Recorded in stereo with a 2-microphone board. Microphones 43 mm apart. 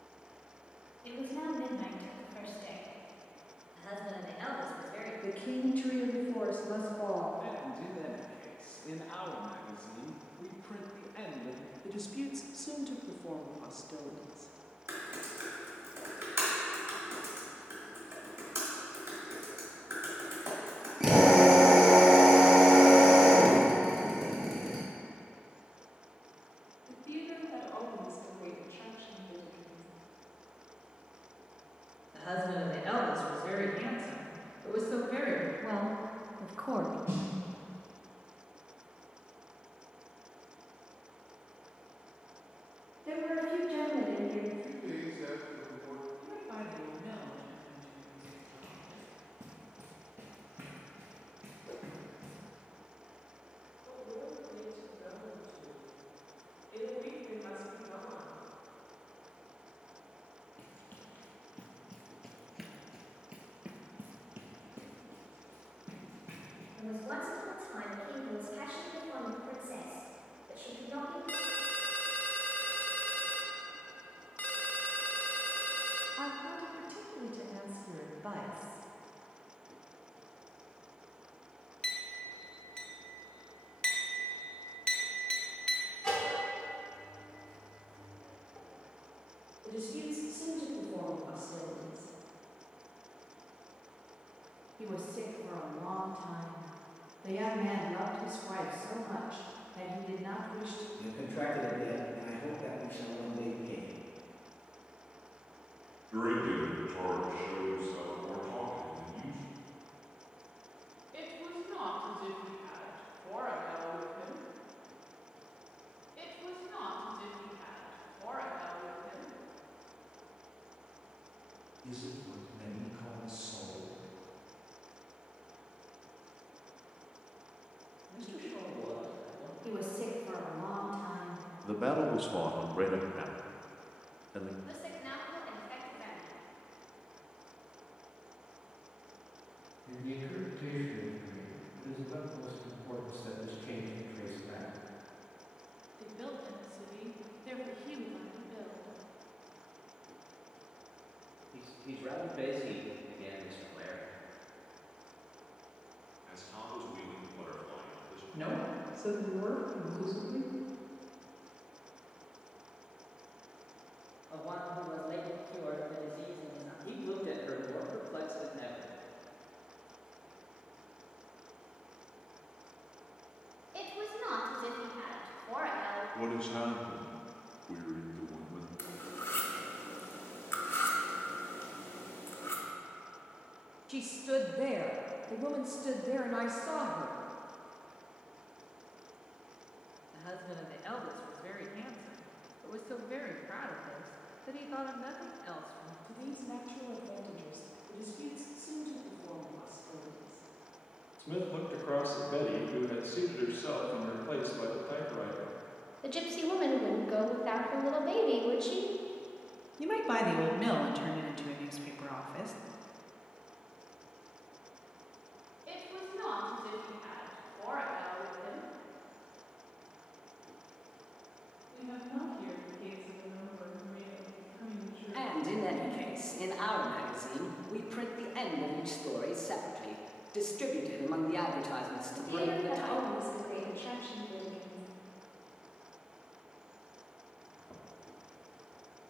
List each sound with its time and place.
1.0 s a woman speaking: 35° left (ahead or behind), 1.2 m
3.8 s a woman speaking: centre (ahead or behind), 1.5 m
5.2 s a woman speaking: 35° left (ahead or behind), 1.0 m
7.4 s a man speaking: 25° left (ahead or behind), 0.5 m
11.8 s a woman speaking: 5° left (ahead or behind), 0.6 m
14.9 s typing on a keyboard: 65° right (ahead or behind), 1.9 m
21.0 s a drill: 10° right (ahead or behind), 1.4 m
26.9 s a woman speaking: 65° left (ahead or behind), 1.4 m
32.1 s a woman speaking: 5° left (ahead or behind), 1.0 m
35.6 s a woman speaking: 25° right (ahead or behind), 0.7 m
37.1 s a snare drum: 70° right (ahead or behind), 1.6 m
43.0 s a woman speaking: 30° right (ahead or behind), 1.7 m
44.5 s a man speaking: 40° right (ahead or behind), 1.8 m
46.2 s a woman speaking: 65° right (ahead or behind), 2 m
48.2 s running footsteps: 35° right (ahead or behind), 1.3 m; by 52.3 s 65° right (ahead or behind), 2.5 m
51.6 s a whoosh: 40° left (ahead or behind), 1.0 m
53.9 s a woman speaking: 55° left (ahead or behind), 2.0 m
60.6 s running footsteps: 50° left (ahead or behind), 1.4 m; by 66.7 s 75° right (ahead or behind), 2 m
66.8 s a man speaking: 45° right (ahead or behind), 1.7 m
71.3 s a ringtone: 40° left (ahead or behind), 0.5 m
76.2 s a woman speaking: 40° right (ahead or behind), 0.7 m
81.8 s a clink: 15° left (ahead or behind), 0.7 m
86.0 s a bell: 20° left (ahead or behind), 1.2 m
89.6 s a woman speaking: 55° right (ahead or behind), 2 m
94.8 s a woman speaking: 30° right (ahead or behind), 0.9 m
101.0 s a man speaking: 55° left (ahead or behind), 2.5 m
106.1 s a man speaking: 70° right (ahead or behind), 2.5 m
111.1 s a woman speaking: 35° right (ahead or behind), 1.4 m
116.2 s a woman speaking: 25° left (ahead or behind), 1.3 m
121.8 s a man speaking: 15° right (ahead or behind), 1.3 m
128.1 s a man speaking: 10° right (ahead or behind), 1.5 m
129.6 s a woman speaking: 40° right (ahead or behind), 1.5 m
131.6 s a man speaking: 5° right (ahead or behind), 0.5 m
134.6 s a woman speaking: 25° left (ahead or behind), 1.4 m
139.9 s a man speaking: 55° left (ahead or behind), 1.7 m
146.0 s a woman speaking: 10° right (ahead or behind), 0.9 m
151.5 s a man speaking: 30° right (ahead or behind), 0.8 m
156.3 s a man speaking: 10° right (ahead or behind), 1.0 m
158.3 s a woman speaking: 15° right (ahead or behind), 1.7 m
164.3 s a man speaking: 30° left (ahead or behind), 1.3 m
166.8 s a man speaking: 60° left (ahead or behind), 1.0 m
173.7 s a woman speaking: 40° right (ahead or behind), 1.1 m
176.2 s a man speaking: 20° left (ahead or behind), 0.7 m
178.8 s cutlery clinking: 70° left (ahead or behind), 0.7 m
183.9 s a woman speaking: 10° right (ahead or behind), 0.5 m
190.1 s a woman speaking: 25° left (ahead or behind), 0.6 m
196.0 s a woman speaking: 40° left (ahead or behind), 0.9 m
197.9 s a woman speaking: 60° left (ahead or behind), 1.8 m
201.2 s a man speaking: 55° left (ahead or behind), 1.1 m
206.0 s a woman speaking: 15° left (ahead or behind), 0.8 m
209.8 s a woman speaking: 5° left (ahead or behind), 0.7 m
215.7 s a woman speaking: 35° right (ahead or behind), 1.4 m
221.7 s a woman speaking: 50° left (ahead or behind), 2.5 m
225.1 s a man speaking: 15° left (ahead or behind), 0.7 m
232.1 s a woman speaking: 55° left (ahead or behind), 1.8 m
237.6 s footsteps: 50° left (ahead or behind), 1.9 m; by 238.8 s 20° left (ahead or behind), 3 m